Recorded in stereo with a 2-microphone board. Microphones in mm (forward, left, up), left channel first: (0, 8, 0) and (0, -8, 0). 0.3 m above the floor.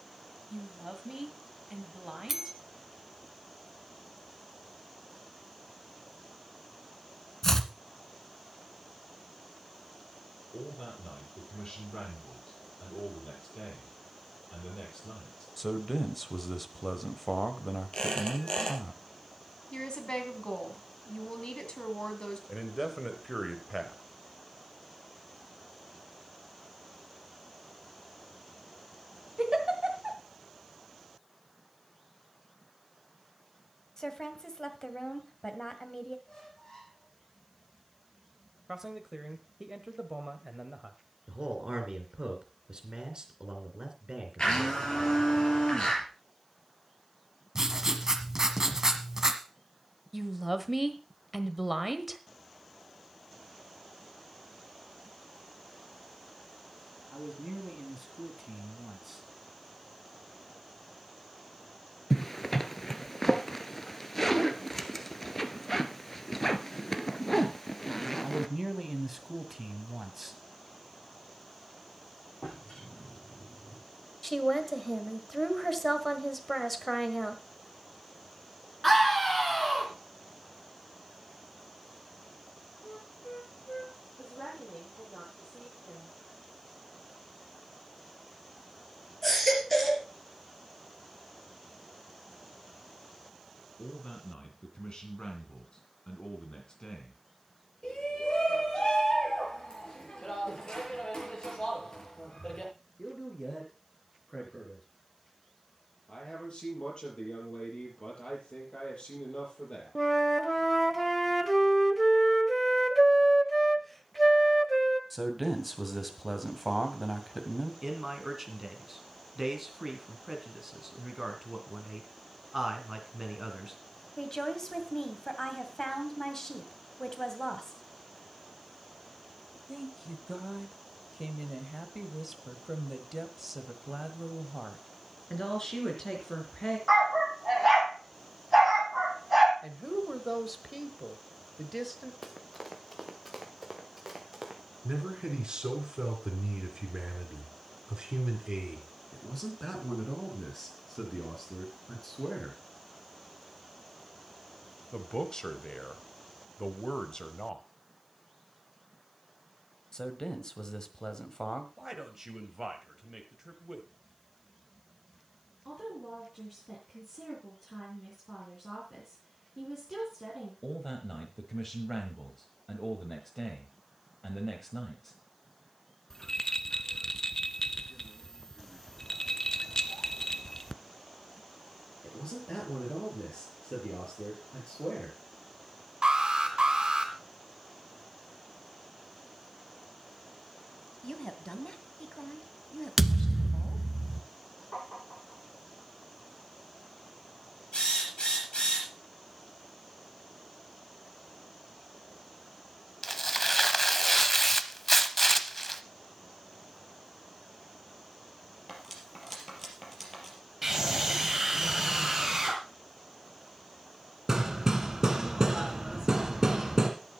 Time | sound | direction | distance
0.5 | a woman speaking | 25° right (ahead or behind) | 2.0 m
2.3 | a bell | 20° right (ahead or behind) | 0.9 m
7.4 | chopping | 25° left (ahead or behind) | 0.8 m
10.5 | a man speaking | 40° left (ahead or behind) | 8 m
15.6 | a man speaking | 5° left (ahead or behind) | 1.0 m
17.9 | a squeak | 70° left (ahead or behind) | 3.5 m
19.7 | a woman speaking | 60° left (ahead or behind) | 2 m
22.5 | a man speaking | centre (ahead or behind) | 1.6 m
29.4 | a giggle | 50° right (ahead or behind) | 2 m
34.0 | a woman speaking | 40° left (ahead or behind) | 1.5 m
36.3 | a squeak | 45° left (ahead or behind) | 6.5 m
38.7 | a man speaking | 30° right (ahead or behind) | 1.0 m
41.3 | a man speaking | 60° right (ahead or behind) | 3 m
44.4 | a blender | 55° left (ahead or behind) | 7 m
47.5 | writing | 35° right (ahead or behind) | 1.4 m
50.1 | a woman speaking | 5° right (ahead or behind) | 1.2 m
57.1 | a man speaking | 5° right (ahead or behind) | 2 m
62.1 | a zipper | 15° left (ahead or behind) | 0.8 m
68.2 | a man speaking | 10° right (ahead or behind) | 1.6 m
72.4 | a drawer | 70° left (ahead or behind) | 7 m
74.2 | a woman speaking | 5° left (ahead or behind) | 1.4 m
78.8 | a scream | 10° left (ahead or behind) | 3.5 m
82.8 | a flute | 60° left (ahead or behind) | 1.6 m
84.2 | a woman speaking | 45° left (ahead or behind) | 8.5 m
89.2 | a baby crying | 10° left (ahead or behind) | 4 m
93.8 | a man speaking | 55° left (ahead or behind) | 2.5 m
97.8 | a shout | 55° left (ahead or behind) | 6 m
103.0 | a man speaking | 20° left (ahead or behind) | 4 m
106.1 | a man speaking | 80° left | 6.5 m
110.0 | a flute | 5° left (ahead or behind) | 1.0 m
115.1 | a man speaking | 5° right (ahead or behind) | 2 m
117.8 | a man speaking | 15° right (ahead or behind) | 2.5 m
124.2 | a woman speaking | 30° left (ahead or behind) | 2 m
129.7 | a woman speaking | 15° right (ahead or behind) | 1.4 m
135.3 | a woman speaking | 35° left (ahead or behind) | 3.5 m
136.9 | a dog barking | 10° right (ahead or behind) | 3 m
139.6 | a woman speaking | 5° right (ahead or behind) | 1.4 m
142.2 | running footsteps | 15° left (ahead or behind) | 1.9 m
144.8 | a man speaking | 65° right (ahead or behind) | 2.5 m
149.1 | a man speaking | 15° left (ahead or behind) | 4 m
154.9 | a man speaking | 40° left (ahead or behind) | 1.2 m
159.9 | a man speaking | 40° left (ahead or behind) | 1.4 m
161.8 | a man speaking | 25° right (ahead or behind) | 1.6 m
165.7 | a woman speaking | 5° left (ahead or behind) | 3.5 m
170.6 | a man speaking | 20° left (ahead or behind) | 1.5 m
176.1 | a rattle | 30° left (ahead or behind) | 0.6 m
182.0 | a man speaking | 55° left (ahead or behind) | 6 m
186.0 | an alarm | 65° right (ahead or behind) | 2.5 m
191.0 | a woman speaking | 60° left (ahead or behind) | 1.7 m
193.0 | a thud | 20° right (ahead or behind) | 0.8 m
194.7 | tapping | 50° left (ahead or behind) | 8.5 m
197.7 | a drill | 75° left (ahead or behind) | 6 m
203.0 | tearing paper | 15° left (ahead or behind) | 0.7 m
208.7 | cutlery clinking | 5° left (ahead or behind) | 4 m
210.6 | a scream | 15° right (ahead or behind) | 1.7 m
214.3 | hammering | 40° right (ahead or behind) | 1.9 m